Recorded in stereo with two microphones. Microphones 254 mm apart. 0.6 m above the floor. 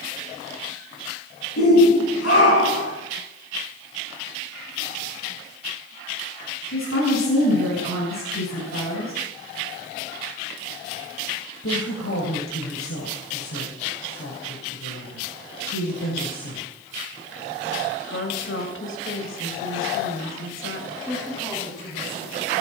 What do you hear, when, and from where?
1.6 s a shout: 70° left (ahead or behind), 9 m
6.7 s a woman speaking: 60° left (ahead or behind), 6.5 m
11.6 s a woman speaking: 65° left (ahead or behind), 3 m
18.1 s a woman speaking: 55° left (ahead or behind), 3 m
21.1 s a woman speaking: 15° left (ahead or behind), 6 m